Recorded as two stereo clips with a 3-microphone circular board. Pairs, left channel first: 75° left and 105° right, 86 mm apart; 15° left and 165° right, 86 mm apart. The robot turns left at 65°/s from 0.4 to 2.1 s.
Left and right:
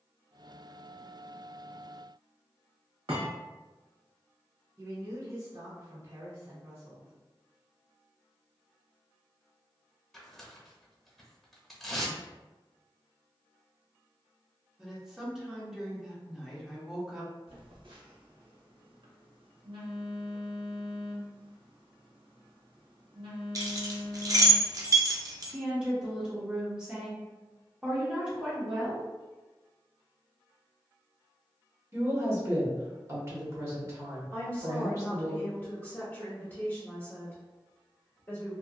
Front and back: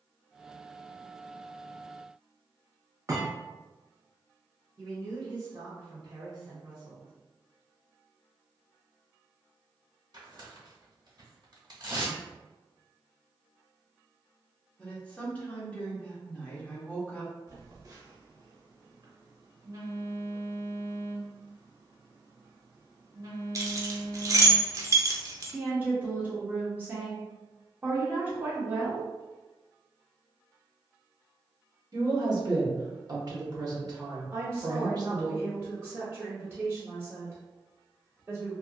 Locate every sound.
3.1 s a thud: 110° right, 0.7 m
4.8 s a man speaking: 145° right, 2.0 m
10.1 s tearing paper: 165° left, 1.0 m
14.8 s a woman speaking: 30° right, 0.8 m
17.5 s a phone buzzing: 120° right, 0.7 m
23.6 s keys jangling: 130° right, 0.5 m
25.5 s a woman speaking: 165° right, 0.7 m
31.9 s a woman speaking: 150° right, 1.1 m
34.3 s a woman speaking: 135° left, 1.0 m